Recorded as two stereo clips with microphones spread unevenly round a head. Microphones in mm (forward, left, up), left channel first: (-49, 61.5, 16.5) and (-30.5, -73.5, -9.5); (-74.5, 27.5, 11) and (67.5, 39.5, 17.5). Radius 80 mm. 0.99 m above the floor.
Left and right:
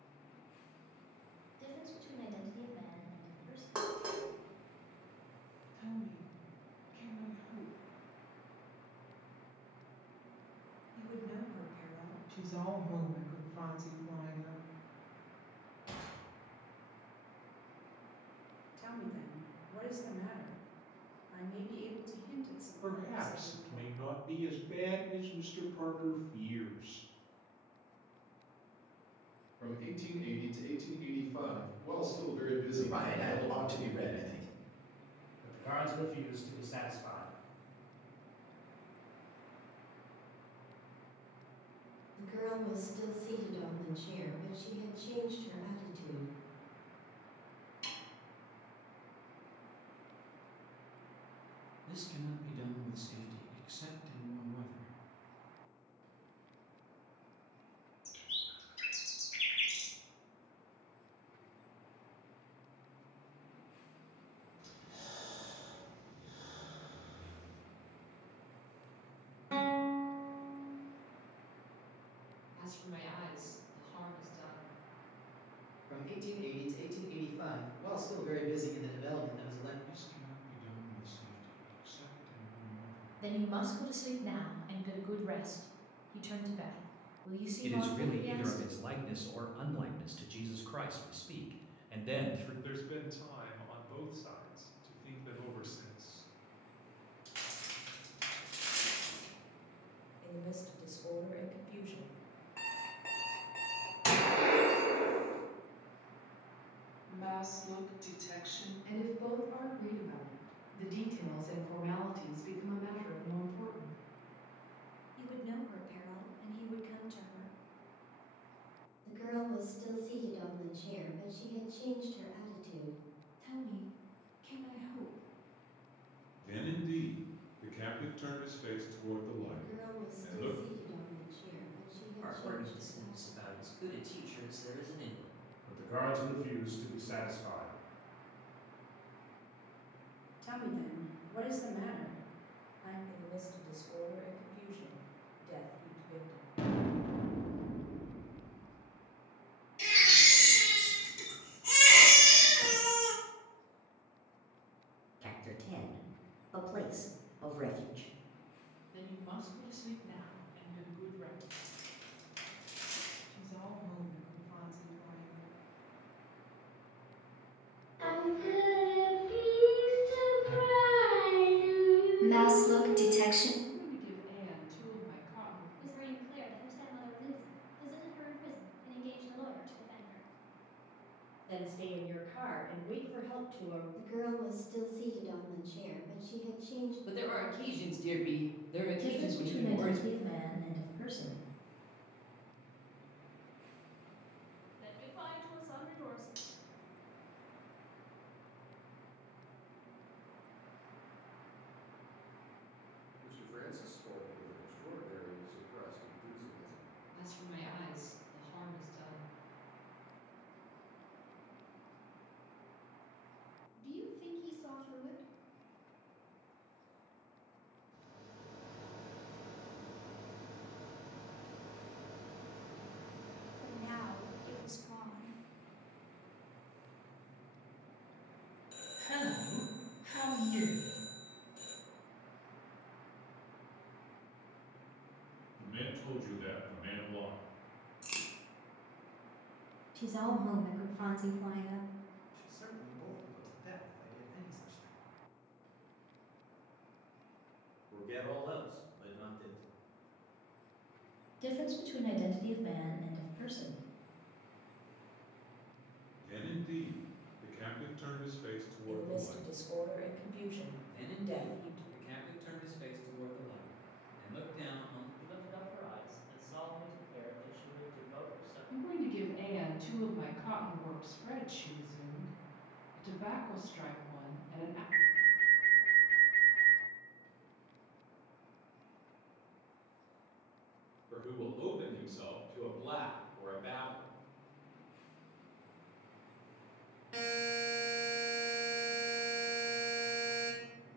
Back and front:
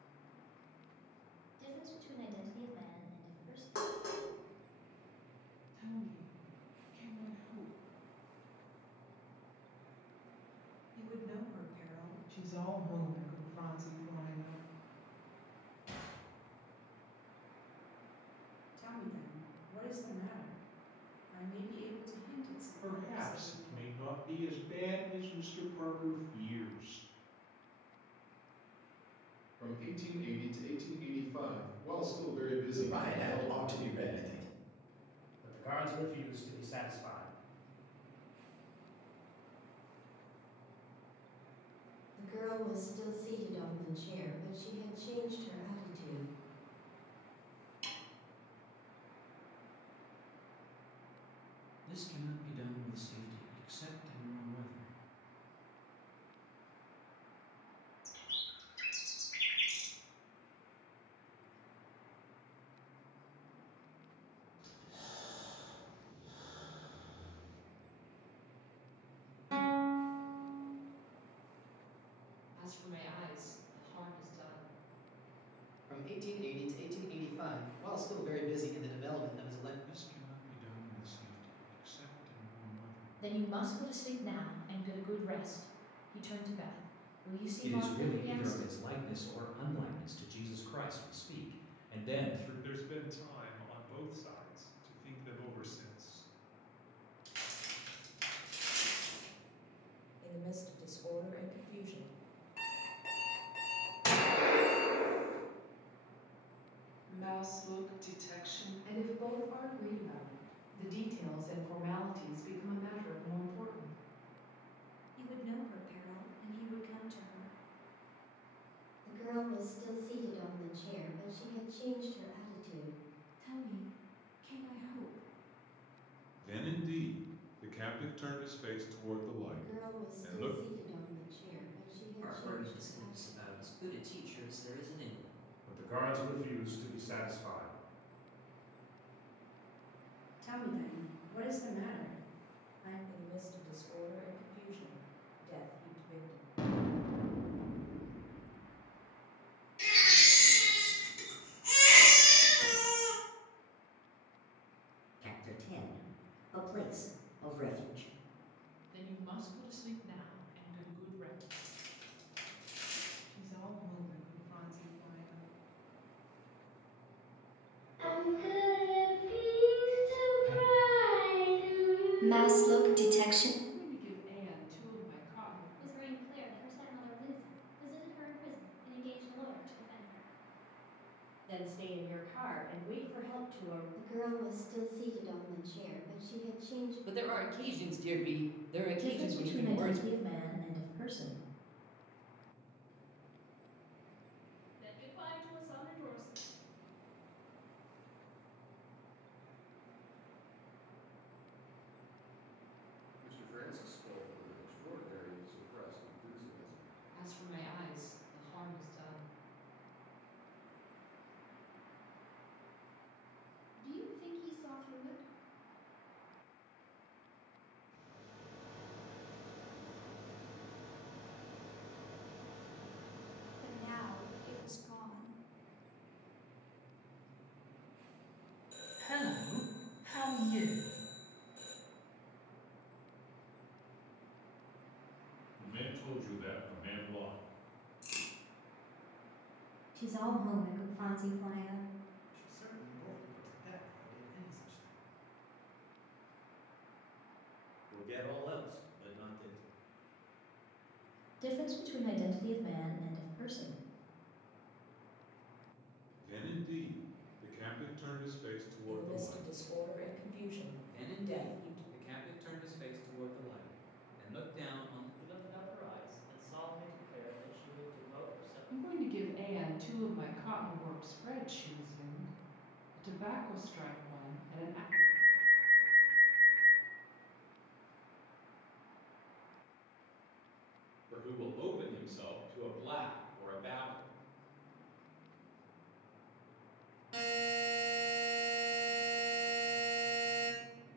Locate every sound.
1.6 s a woman speaking: 10° right, 1.1 m; by 3.6 s 170° left, 1.0 m
3.8 s dishes clattering: 165° right, 0.6 m
5.7 s a woman speaking: 15° right, 1.3 m
10.9 s a woman speaking: 45° right, 0.9 m
12.3 s a woman speaking: 155° right, 0.8 m
15.9 s a gunshot: 155° left, 1.4 m
18.8 s a woman speaking: 145° left, 1.3 m
22.8 s a man speaking: 20° left, 1.7 m
29.6 s a man speaking: 110° left, 1.5 m
32.8 s a man speaking: 10° left, 1.1 m
35.4 s a man speaking: 125° left, 1.6 m
42.2 s a woman speaking: 120° left, 1.6 m
47.8 s a snare drum: 35° left, 1.8 m
51.9 s a man speaking: 90° right, 0.7 m
58.0 s a bird: 115° left, 0.7 m
64.6 s breathing: 135° left, 0.9 m
69.5 s a guitar: 40° right, 0.6 m
72.5 s a woman speaking: 30° left, 1.7 m
75.9 s a man speaking: 100° left, 1.1 m
79.8 s a man speaking: 90° left, 0.7 m
83.2 s a woman speaking: 120° right, 0.7 m
87.6 s a man speaking: 140° right, 0.6 m
92.6 s a man speaking: 155° left, 0.7 m
97.2 s a crack: straight ahead, 0.9 m
100.2 s a woman speaking: 120° left, 0.7 m
102.6 s an alarm clock: 160° left, 0.8 m
104.0 s a gunshot: 125° left, 1.6 m
107.1 s a woman speaking: 155° left, 0.9 m
108.8 s a woman speaking: 120° left, 1.5 m
115.2 s a woman speaking: 145° left, 0.8 m
119.0 s a woman speaking: 120° left, 1.7 m
123.4 s a woman speaking: straight ahead, 1.3 m
126.4 s a man speaking: 90° left, 0.6 m
129.5 s a woman speaking: 105° left, 1.5 m
132.2 s a man speaking: straight ahead, 1.3 m
135.7 s a man speaking: 30° left, 1.6 m
140.4 s a woman speaking: 150° left, 1.1 m
143.1 s a woman speaking: 115° left, 1.1 m
146.6 s an explosion: 140° left, 0.5 m
149.8 s a baby crying: 135° left, 1.4 m
155.2 s a man speaking: 170° right, 1.3 m
158.9 s a woman speaking: 20° left, 0.8 m
161.4 s a crack: 130° left, 1.3 m
163.3 s a woman speaking: 145° left, 1.4 m
168.0 s singing: 40° left, 1.7 m
172.2 s a woman speaking: 55° left, 0.7 m
173.6 s a woman speaking: 165° left, 1.3 m
175.8 s a woman speaking: 135° left, 1.6 m
181.5 s a woman speaking: 50° left, 1.2 m
184.0 s a woman speaking: 55° left, 1.0 m
187.1 s a man speaking: 40° left, 0.6 m
189.0 s a woman speaking: 45° left, 0.9 m
194.8 s a woman speaking: 175° right, 1.6 m
196.4 s cutlery clinking: 40° right, 0.7 m
203.2 s a man speaking: 15° right, 0.7 m
207.1 s a woman speaking: 140° left, 0.7 m
213.8 s a woman speaking: 135° left, 1.2 m
217.9 s a rattle: 30° left, 1.3 m
223.6 s a woman speaking: 155° left, 0.5 m
228.7 s a man speaking: 115° left, 0.7 m
235.6 s a man speaking: 125° left, 1.8 m
238.0 s a crack: straight behind, 0.6 m
239.9 s a woman speaking: 65° right, 0.9 m
242.3 s a man speaking: 160° left, 1.0 m
247.9 s a man speaking: 15° right, 0.7 m
251.4 s a woman speaking: 125° left, 1.2 m
256.2 s a man speaking: 20° right, 0.8 m
258.9 s a woman speaking: straight behind, 1.0 m
260.9 s a man speaking: 90° left, 1.0 m
265.2 s a man speaking: 30° right, 1.5 m
268.7 s a woman speaking: 40° left, 0.8 m
274.9 s an alarm: 105° left, 1.8 m
281.1 s a man speaking: straight ahead, 0.8 m
287.1 s a buzzer: 25° right, 0.6 m